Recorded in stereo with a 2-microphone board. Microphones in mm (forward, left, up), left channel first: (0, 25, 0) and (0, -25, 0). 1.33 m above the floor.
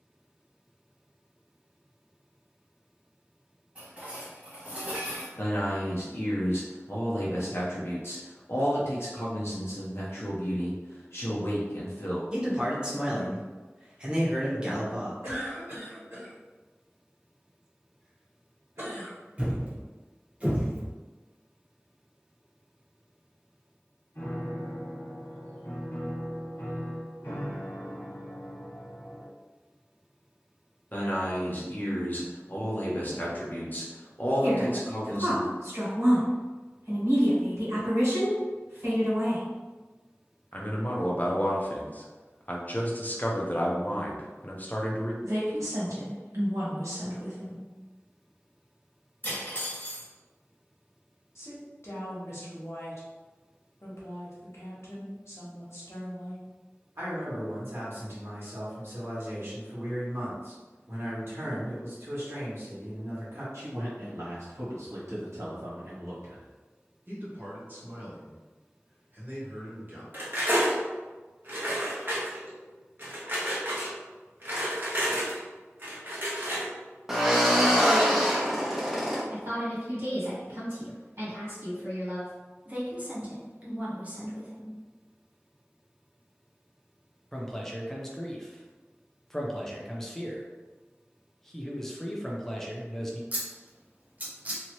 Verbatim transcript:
Thine eyes, ears, all thy best attributes, all that takes cognizance of natural beauty, shall wake and fill. He departed smiling, and they heard him gallop up. Thine eyes, ears, all thy best attributes, all that takes cognizance. Clock struck one, and immediately the apparition faded away. I'm in a muddle about a lot of things. I've just discovered that I have a mind, and I'm starting to read. They consented, and one was sent with him. Sit down, Mister White, replied the captain, somewhat sternly. I remember once absenting myself from civilization for weary months. When I returned, it was to a strange city in another country. She went at last hopelessly to the telephone and looked at it. He departed smiling, and they heard him gallop. I thought in a few days I could come to you and ask you for your love. They consented, and one was sent with him. From pleasure comes grief. From pleasure comes fear. He who is free from pleasure knows neither.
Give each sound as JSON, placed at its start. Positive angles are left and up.
{"t": 3.8, "sound": "dishes clattering", "side_deg": -25, "distance_m": 1.4}
{"t": 5.4, "sound": "a man speaking", "side_deg": 55, "distance_m": 0.6}
{"t": 12.3, "sound": "a man speaking", "side_deg": -20, "distance_m": 0.9}
{"t": 15.2, "sound": "a cough", "side_deg": -55, "distance_m": 1.7}
{"t": 19.4, "sound": "a thud", "side_deg": -25, "distance_m": 1.0}
{"t": 24.1, "sound": "a piano", "side_deg": 50, "distance_m": 1.4}
{"t": 30.9, "sound": "a man speaking", "side_deg": 35, "distance_m": 0.9}
{"t": 34.4, "sound": "a woman speaking", "side_deg": -55, "distance_m": 1.7}
{"t": 40.5, "sound": "a man speaking", "side_deg": 35, "distance_m": 0.6}
{"t": 45.2, "sound": "a woman speaking", "side_deg": -80, "distance_m": 1.3}
{"t": 49.2, "sound": "cutlery clinking", "side_deg": 35, "distance_m": 1.2}
{"t": 51.4, "sound": "a woman speaking", "side_deg": 60, "distance_m": 1.1}
{"t": 57.0, "sound": "a man speaking", "side_deg": -55, "distance_m": 1.4}
{"t": 63.5, "sound": "a man speaking", "side_deg": -70, "distance_m": 1.4}
{"t": 67.1, "sound": "a man speaking", "side_deg": -40, "distance_m": 1.2}
{"t": 70.1, "sound": "cutlery clinking", "side_deg": -45, "distance_m": 0.9}
{"t": 77.1, "sound": "a drill", "side_deg": -10, "distance_m": 0.6}
{"t": 79.3, "sound": "a woman speaking", "side_deg": -55, "distance_m": 1.8}
{"t": 82.7, "sound": "a woman speaking", "side_deg": -25, "distance_m": 1.1}
{"t": 87.3, "sound": "a man speaking", "side_deg": 10, "distance_m": 0.6}
{"t": 93.3, "sound": "scissors", "side_deg": -30, "distance_m": 0.7}